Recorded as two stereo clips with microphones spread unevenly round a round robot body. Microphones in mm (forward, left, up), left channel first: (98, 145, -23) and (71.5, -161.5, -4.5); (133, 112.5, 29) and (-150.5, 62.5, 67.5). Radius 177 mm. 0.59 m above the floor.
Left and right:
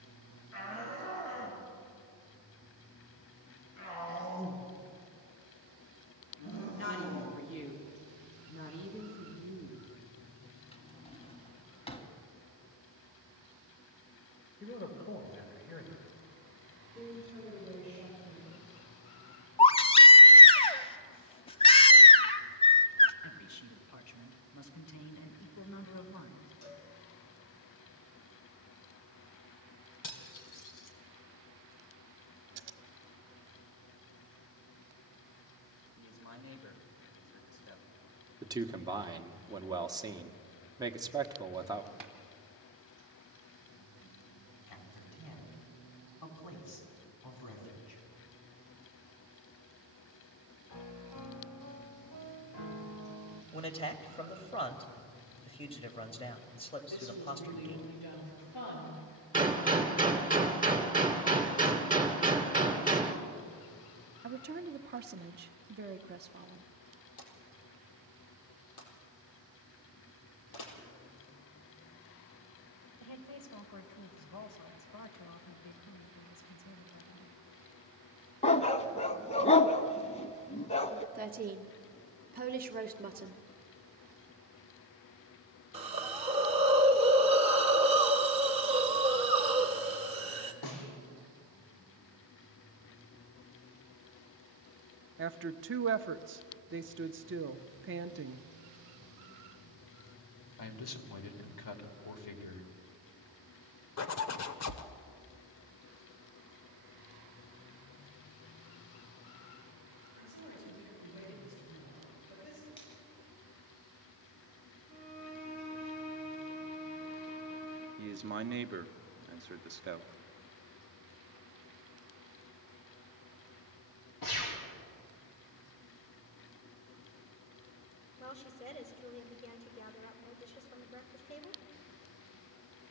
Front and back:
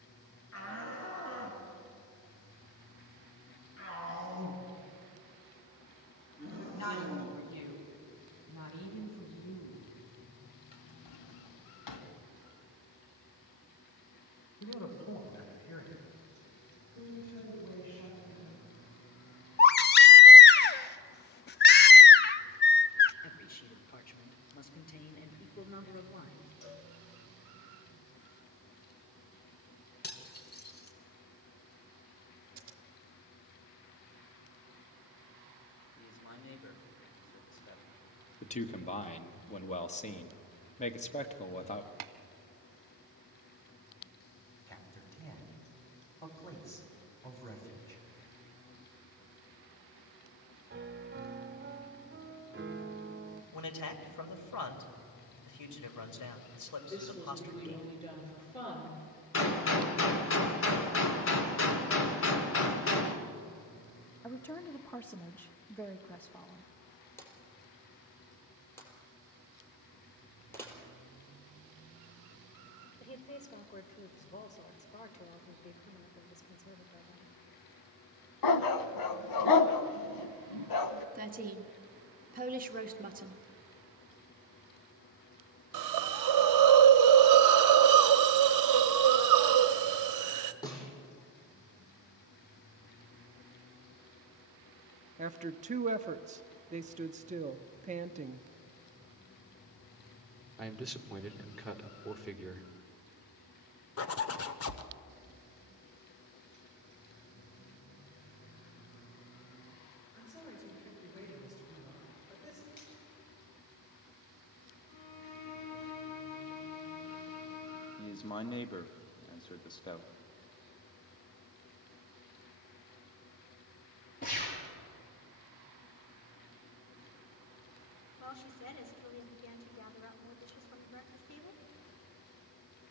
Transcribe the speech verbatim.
Not even for you. Not even for you. You wrote a poem after hearing it. Every sheet of parchment must contain an equal number of lines. He is my neighbor. The two combine, when well seen, make a spectacle without. Chapter ten. A place of refuge. When attacked from the front, the fugitive runs down and slips this through the postern really gate. Only done for fun. I returned to the parsonage, very crestfallen. He had faced awkward truths of all sorts far too often to be permanently disconcerted by them. Thirteen. Polish roast mutton. After two efforts, they stood still, panting. I am disappointed and cut a poor figure. He is my neighbor, answered the scout. Well, she said as Julian began to gather up more dishes from the breakfast table.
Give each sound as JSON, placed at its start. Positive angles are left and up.
{"t": 0.5, "sound": "a shout", "azimuth_deg": 45, "distance_m": 10.0}
{"t": 6.7, "sound": "a woman speaking", "azimuth_deg": 35, "distance_m": 5.0}
{"t": 10.7, "sound": "a drawer", "azimuth_deg": 15, "distance_m": 2.5}
{"t": 14.6, "sound": "a man speaking", "azimuth_deg": 30, "distance_m": 3.0}
{"t": 16.9, "sound": "a woman speaking", "azimuth_deg": 15, "distance_m": 9.0}
{"t": 19.6, "sound": "a baby crying", "azimuth_deg": 25, "distance_m": 0.6}
{"t": 23.2, "sound": "a man speaking", "azimuth_deg": 65, "distance_m": 2.5}
{"t": 26.6, "sound": "a cowbell", "azimuth_deg": 50, "distance_m": 3.5}
{"t": 30.0, "sound": "cutlery clinking", "azimuth_deg": 65, "distance_m": 3.5}
{"t": 32.6, "sound": "scissors", "azimuth_deg": -105, "distance_m": 1.1}
{"t": 36.0, "sound": "a man speaking", "azimuth_deg": 50, "distance_m": 3.0}
{"t": 38.4, "sound": "a man speaking", "azimuth_deg": -20, "distance_m": 1.2}
{"t": 42.0, "sound": "tapping", "azimuth_deg": 180, "distance_m": 0.9}
{"t": 44.7, "sound": "a man speaking", "azimuth_deg": 90, "distance_m": 5.5}
{"t": 50.7, "sound": "a piano", "azimuth_deg": 135, "distance_m": 1.2}
{"t": 53.5, "sound": "a man speaking", "azimuth_deg": 15, "distance_m": 2.5}
{"t": 56.9, "sound": "a woman speaking", "azimuth_deg": 85, "distance_m": 9.5}
{"t": 59.3, "sound": "a gunshot", "azimuth_deg": -20, "distance_m": 2.5}
{"t": 64.2, "sound": "a woman speaking", "azimuth_deg": -60, "distance_m": 0.7}
{"t": 67.2, "sound": "a drawer", "azimuth_deg": 95, "distance_m": 4.5}
{"t": 73.0, "sound": "a woman speaking", "azimuth_deg": 75, "distance_m": 2.5}
{"t": 78.4, "sound": "a dog barking", "azimuth_deg": 15, "distance_m": 1.1}
{"t": 81.2, "sound": "a woman speaking", "azimuth_deg": -130, "distance_m": 1.1}
{"t": 85.7, "sound": "a hiss", "azimuth_deg": -170, "distance_m": 1.0}
{"t": 90.6, "sound": "a snare drum", "azimuth_deg": 90, "distance_m": 5.5}
{"t": 95.2, "sound": "a woman speaking", "azimuth_deg": -110, "distance_m": 0.6}
{"t": 100.6, "sound": "a man speaking", "azimuth_deg": 95, "distance_m": 2.5}
{"t": 104.0, "sound": "a zipper", "azimuth_deg": 50, "distance_m": 1.2}
{"t": 110.1, "sound": "a man speaking", "azimuth_deg": 90, "distance_m": 9.5}
{"t": 112.8, "sound": "a finger snap", "azimuth_deg": 10, "distance_m": 9.0}
{"t": 114.9, "sound": "a violin", "azimuth_deg": 35, "distance_m": 8.0}
{"t": 118.0, "sound": "a man speaking", "azimuth_deg": -50, "distance_m": 0.8}
{"t": 124.2, "sound": "a gunshot", "azimuth_deg": 70, "distance_m": 8.5}
{"t": 128.2, "sound": "a woman speaking", "azimuth_deg": 20, "distance_m": 2.0}